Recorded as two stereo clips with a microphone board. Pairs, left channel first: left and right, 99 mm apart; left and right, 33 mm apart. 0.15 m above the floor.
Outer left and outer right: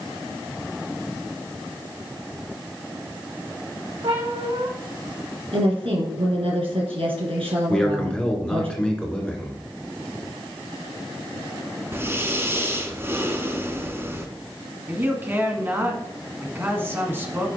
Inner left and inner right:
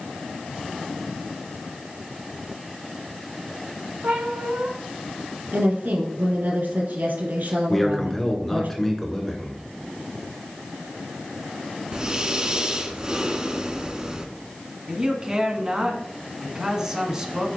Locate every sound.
4.0 s a cat meowing: 65° right (ahead or behind), 4 m
5.5 s a woman speaking: 70° right (ahead or behind), 3.5 m
7.7 s a man speaking: 10° left (ahead or behind), 1.7 m
11.9 s breathing: 25° right (ahead or behind), 1.0 m
14.9 s a man speaking: 20° right (ahead or behind), 1.4 m